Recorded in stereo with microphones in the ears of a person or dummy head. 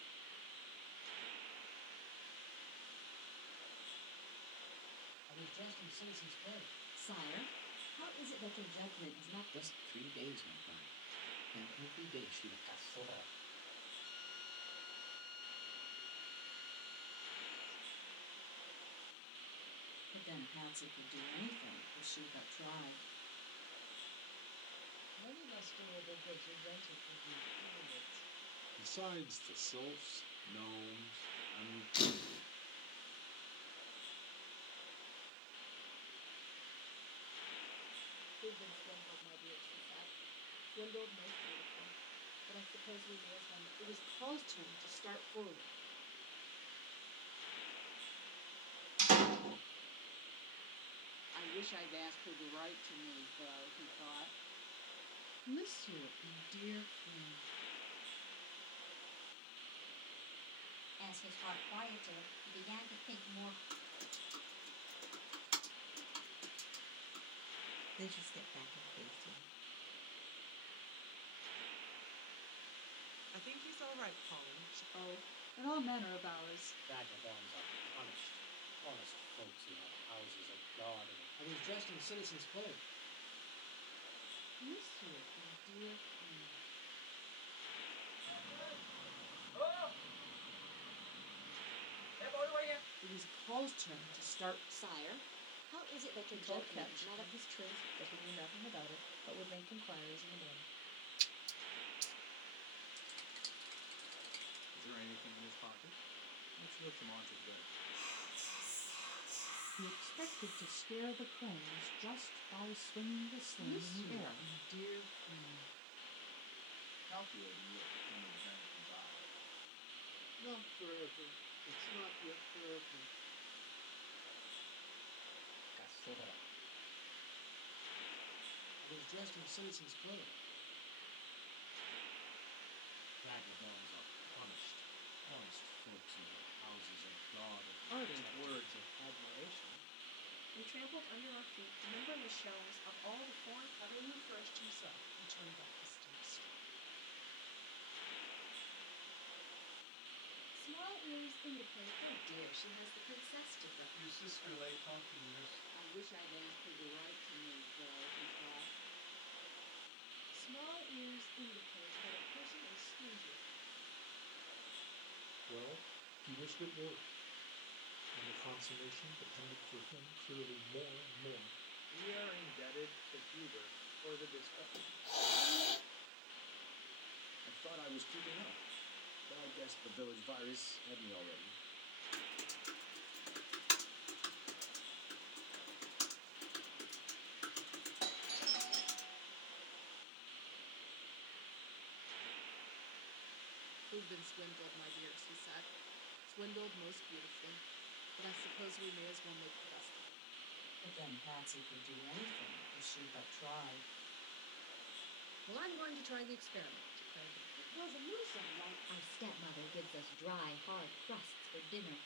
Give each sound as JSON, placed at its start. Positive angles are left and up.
{"t": 5.3, "sound": "a man speaking", "side_deg": 5, "distance_m": 2.5}
{"t": 7.0, "sound": "a woman speaking", "side_deg": 40, "distance_m": 1.1}
{"t": 9.5, "sound": "a man speaking", "side_deg": -45, "distance_m": 1.9}
{"t": 12.7, "sound": "a man speaking", "side_deg": -35, "distance_m": 1.8}
{"t": 14.0, "sound": "a flute", "side_deg": 65, "distance_m": 0.8}
{"t": 20.1, "sound": "a woman speaking", "side_deg": 50, "distance_m": 1.2}
{"t": 25.2, "sound": "a woman speaking", "side_deg": 40, "distance_m": 0.8}
{"t": 28.8, "sound": "a man speaking", "side_deg": -30, "distance_m": 0.6}
{"t": 31.9, "sound": "a camera shutter", "side_deg": 30, "distance_m": 0.5}
{"t": 38.4, "sound": "a woman speaking", "side_deg": 30, "distance_m": 1.1}
{"t": 43.8, "sound": "a woman speaking", "side_deg": 0, "distance_m": 0.6}
{"t": 49.0, "sound": "a door slam", "side_deg": -40, "distance_m": 0.7}
{"t": 51.3, "sound": "a woman speaking", "side_deg": -5, "distance_m": 0.5}
{"t": 55.5, "sound": "a woman speaking", "side_deg": 45, "distance_m": 0.6}
{"t": 61.0, "sound": "a woman speaking", "side_deg": 10, "distance_m": 2.5}
{"t": 63.7, "sound": "typing on a keyboard", "side_deg": -30, "distance_m": 1.6}
{"t": 68.0, "sound": "a woman speaking", "side_deg": -45, "distance_m": 1.5}
{"t": 73.3, "sound": "a woman speaking", "side_deg": -80, "distance_m": 0.5}
{"t": 74.9, "sound": "a woman speaking", "side_deg": 25, "distance_m": 0.5}
{"t": 76.9, "sound": "a man speaking", "side_deg": 0, "distance_m": 1.9}
{"t": 81.4, "sound": "a man speaking", "side_deg": 30, "distance_m": 1.8}
{"t": 84.6, "sound": "a woman speaking", "side_deg": -15, "distance_m": 1.0}
{"t": 88.3, "sound": "a shout", "side_deg": 10, "distance_m": 2.5}
{"t": 93.0, "sound": "a woman speaking", "side_deg": -5, "distance_m": 1.0}
{"t": 94.7, "sound": "a woman speaking", "side_deg": -20, "distance_m": 0.6}
{"t": 96.3, "sound": "a woman speaking", "side_deg": -10, "distance_m": 1.0}
{"t": 101.2, "sound": "a splash", "side_deg": -65, "distance_m": 0.5}
{"t": 103.0, "sound": "a finger snap", "side_deg": -20, "distance_m": 1.1}
{"t": 104.8, "sound": "a man speaking", "side_deg": 55, "distance_m": 0.8}
{"t": 107.9, "sound": "whispering", "side_deg": 20, "distance_m": 1.7}
{"t": 109.8, "sound": "a woman speaking", "side_deg": 10, "distance_m": 0.8}
{"t": 113.6, "sound": "a woman speaking", "side_deg": 70, "distance_m": 1.3}
{"t": 117.1, "sound": "a man speaking", "side_deg": 15, "distance_m": 2.0}
{"t": 120.4, "sound": "a man speaking", "side_deg": 15, "distance_m": 0.6}
{"t": 125.8, "sound": "a man speaking", "side_deg": 30, "distance_m": 0.7}
{"t": 128.8, "sound": "a man speaking", "side_deg": 60, "distance_m": 1.0}
{"t": 133.2, "sound": "a man speaking", "side_deg": 60, "distance_m": 1.0}
{"t": 137.9, "sound": "a man speaking", "side_deg": 35, "distance_m": 0.6}
{"t": 140.6, "sound": "a woman speaking", "side_deg": -40, "distance_m": 1.9}
{"t": 143.8, "sound": "a woman speaking", "side_deg": -20, "distance_m": 0.8}
{"t": 150.5, "sound": "a woman speaking", "side_deg": 25, "distance_m": 1.2}
{"t": 152.0, "sound": "a woman speaking", "side_deg": 55, "distance_m": 1.2}
{"t": 153.9, "sound": "a man speaking", "side_deg": 5, "distance_m": 2.5}
{"t": 155.7, "sound": "a woman speaking", "side_deg": 20, "distance_m": 1.3}
{"t": 160.3, "sound": "a woman speaking", "side_deg": 15, "distance_m": 1.4}
{"t": 165.5, "sound": "a man speaking", "side_deg": -40, "distance_m": 1.1}
{"t": 171.9, "sound": "a man speaking", "side_deg": 10, "distance_m": 1.4}
{"t": 174.7, "sound": "a hiss", "side_deg": 35, "distance_m": 0.7}
{"t": 177.4, "sound": "a man speaking", "side_deg": 15, "distance_m": 0.7}
{"t": 182.1, "sound": "typing on a keyboard", "side_deg": 30, "distance_m": 1.8}
{"t": 188.0, "sound": "a doorbell", "side_deg": -50, "distance_m": 0.9}
{"t": 193.9, "sound": "a woman speaking", "side_deg": -55, "distance_m": 0.5}
{"t": 200.8, "sound": "a woman speaking", "side_deg": -15, "distance_m": 2.0}
{"t": 205.5, "sound": "a woman speaking", "side_deg": -70, "distance_m": 0.5}
{"t": 207.6, "sound": "a woman speaking", "side_deg": -15, "distance_m": 0.9}
{"t": 208.9, "sound": "a woman speaking", "side_deg": 45, "distance_m": 0.7}